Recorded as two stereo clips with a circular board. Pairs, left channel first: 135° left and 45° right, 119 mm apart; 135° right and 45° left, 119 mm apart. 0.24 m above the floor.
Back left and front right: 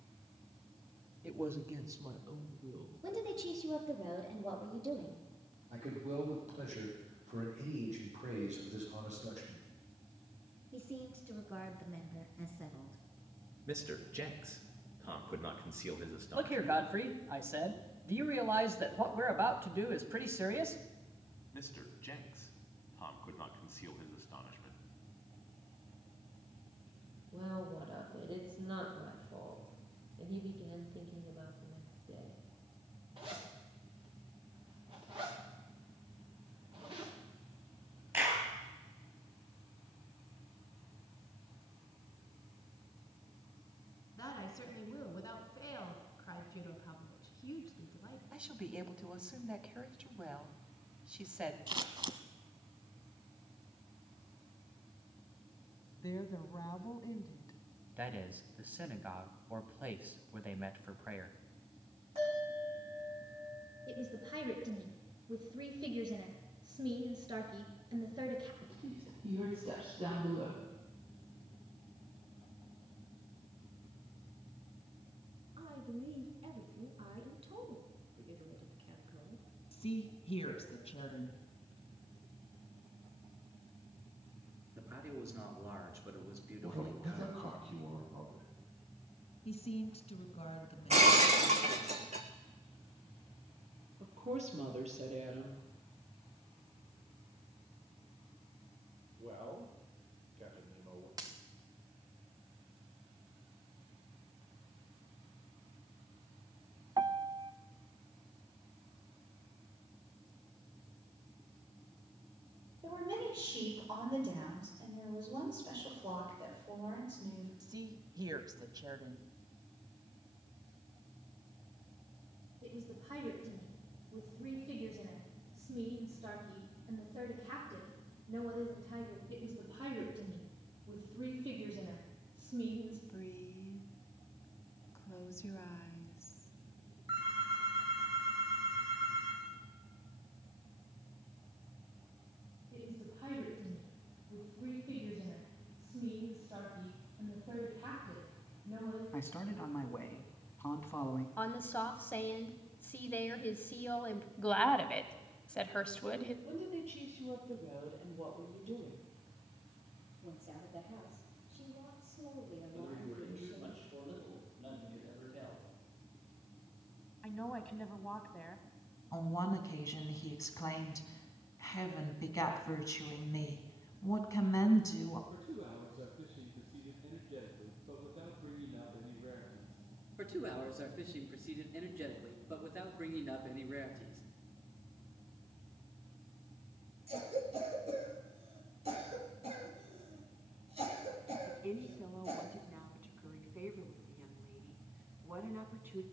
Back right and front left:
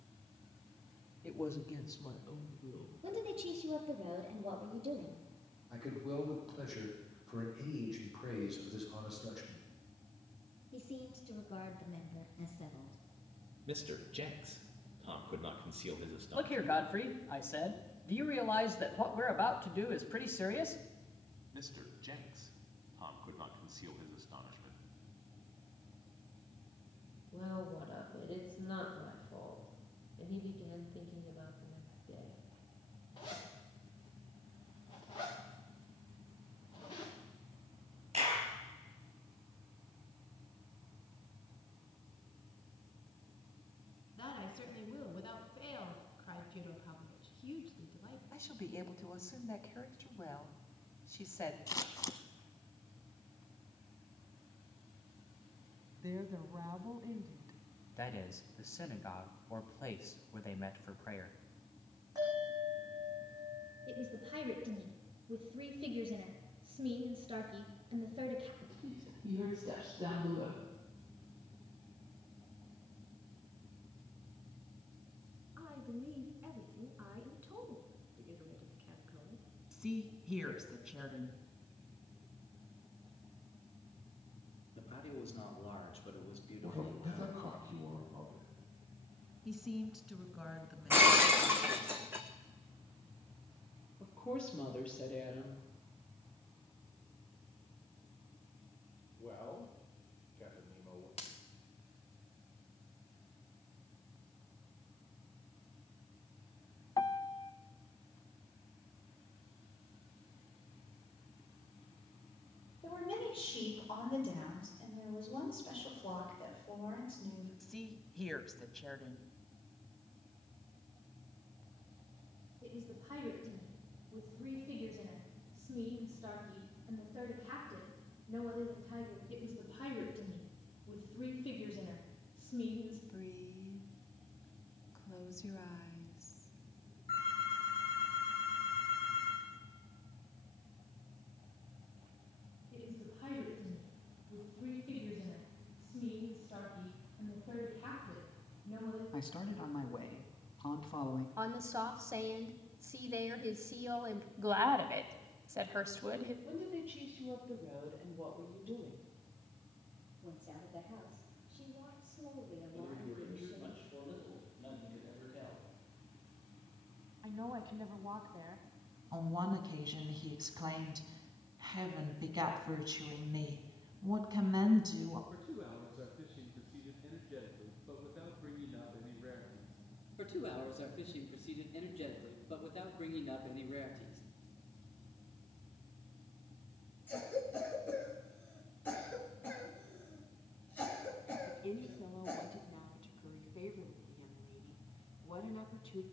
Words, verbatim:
It was against my own will. When did they chase you up the road, and what were you doing? I could well with pleasure for an age in praise of this honest Dutchman. He seemed to regard the matter as settled. Mister Jenks. Tom could not conceal his astonishment. Look here, Godfrey, I said. Do you realize that what we're about to do is pretty serious? Mister Jenks. Tom could not conceal his astonishment. Well, what of it? It's not my fault. And he began thinking about the next day. That I certainly will, without fail, cried Fyodor Pavlovich, hugely delighted. I shall be able to assume that character well, she said. There the rabble ended. That is, the synagogue, or place where they met for prayer. It was the pirate dinghy, with three figures in it, Smee and Starkey, and the third a captain. He heard steps down below. I believe everything I am told, reiterated the caterpillar. See, here is the children. The patio was not large, but it was beautiful. What a cock you are, Robert. He seemed to regard the man. Of course, Mother, said Adam. Well, Captain Nemo. There were many sheep on the downs, and there was one special flock that Florence knew. See, here's the Sheridan. It was the pirate dinghy, with three figures in it, Smee and Starkey, and the third a captain, no other than Tiger. It was the pirate dinghy, with three figures in it, Smee and... Breathe. Close your eyes. It was the pirate dinghy, with three figures in it, Smee and Starkey, and the third a captain, no other... I started on my way, pond following. On the soft sand, see there his seal and... Glad of it, said Hurstwood. When did they chase you up the road, and what were you doing? Once out of the house, she walked slowly along. Whether you were injured much or little, none could ever tell. I know I can never walk there. On one occasion he exclaimed, Heaven begat virtue in me. What can men do? For two hours our fishing proceeded energetically, but without bringing up any rarities. For two hours our fishing proceeded energetically, but without bringing up any rarities. If any fellow wanted an apple to curry favor with the young lady, what an opportunity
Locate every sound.
1.2 s a man speaking: 95° right, 1.4 m; by 2.9 s 90° right, 3 m
3.0 s a woman speaking: 15° left, 4 m
5.7 s a man speaking: 45° right, 8.5 m
10.7 s a woman speaking: 110° right, 2.5 m
13.7 s a man speaking: 20° left, 3 m
16.3 s a man speaking: 85° right, 1.4 m
21.5 s a man speaking: 75° left, 1.9 m
27.3 s a woman speaking: 90° right, 5 m
33.2 s a zipper: 85° right, 5.5 m
38.1 s a clap: 25° left, 4.5 m
44.2 s a woman speaking: 170° right, 2.5 m
48.3 s a woman speaking: 110° right, 1.4 m
51.7 s scissors: 80° right, 0.8 m
56.0 s a woman speaking: 95° left, 1.4 m
58.0 s a man speaking: 105° right, 1.3 m
62.1 s a bell: 10° right, 9 m
63.9 s a woman speaking: 5° left, 3.5 m
68.6 s a woman speaking: 10° right, 5.5 m
75.6 s a woman speaking: 25° right, 3 m
79.7 s a woman speaking: 130° left, 2.5 m
84.8 s a man speaking: 110° right, 4 m
86.6 s a man speaking: 15° right, 8.5 m
89.5 s a woman speaking: 135° left, 2.5 m
90.9 s breaking glass: 25° right, 1.8 m
94.0 s a woman speaking: 55° right, 4.5 m
99.2 s a man speaking: 60° right, 5 m
101.2 s a dropped coin: 105° right, 2.5 m
107.0 s a piano: 90° right, 0.6 m
112.8 s a woman speaking: 95° right, 8 m
117.6 s a woman speaking: 50° right, 1.1 m
122.6 s a woman speaking: 25° right, 9.5 m
129.3 s a woman speaking: 95° right, 6 m
133.1 s a woman speaking: 175° right, 1.1 m
137.1 s a phone ringing: 95° right, 7 m
142.7 s a woman speaking: 105° right, 6 m
149.1 s a man speaking: 160° right, 2 m
151.4 s a woman speaking: 80° left, 1.4 m
154.4 s a woman speaking: 65° left, 1.1 m
156.4 s a woman speaking: 30° right, 5 m
160.2 s a woman speaking: 35° right, 7.5 m
162.7 s a man speaking: 55° right, 6.5 m
167.2 s a woman speaking: 60° left, 1.7 m
169.1 s a woman speaking: 85° left, 2 m
175.3 s a man speaking: 35° right, 3 m
180.2 s a man speaking: 110° right, 3.5 m
187.1 s a cough: 60° right, 4 m
191.4 s a woman speaking: 115° right, 2.5 m